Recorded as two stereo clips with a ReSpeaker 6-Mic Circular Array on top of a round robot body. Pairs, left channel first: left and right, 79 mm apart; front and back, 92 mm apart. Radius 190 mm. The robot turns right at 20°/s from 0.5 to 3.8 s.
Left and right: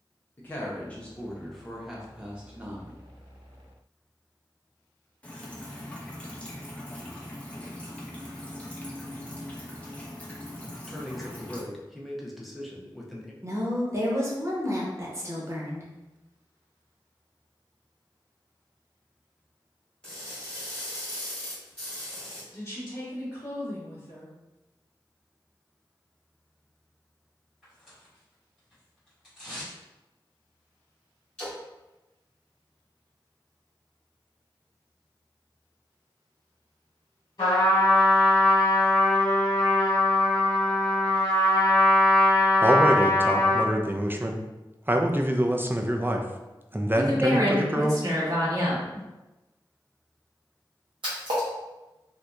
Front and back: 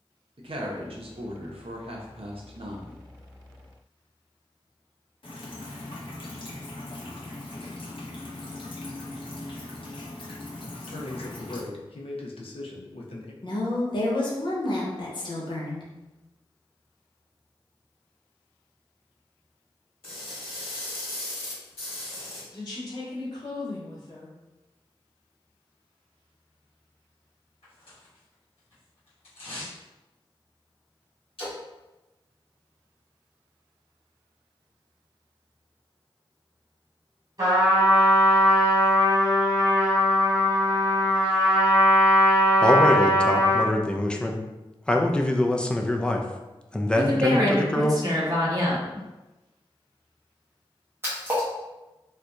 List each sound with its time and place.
0.4 s a woman speaking: 155° left, 0.6 m; by 3.0 s 155° right, 0.6 m
5.2 s dripping: 15° left, 1.0 m
10.6 s a man speaking: straight ahead, 0.7 m
13.4 s a woman speaking: 35° right, 0.9 m
20.0 s crushing: 15° left, 1.8 m
22.5 s a woman speaking: 35° left, 1.9 m
27.6 s tearing paper: 5° left, 1.7 m
31.4 s a splash: 15° left, 1.9 m
37.4 s a trumpet: 135° left, 1.0 m
42.6 s a man speaking: 65° right, 0.6 m
47.0 s a woman speaking: 135° right, 1.4 m
51.0 s a splash: 115° right, 0.9 m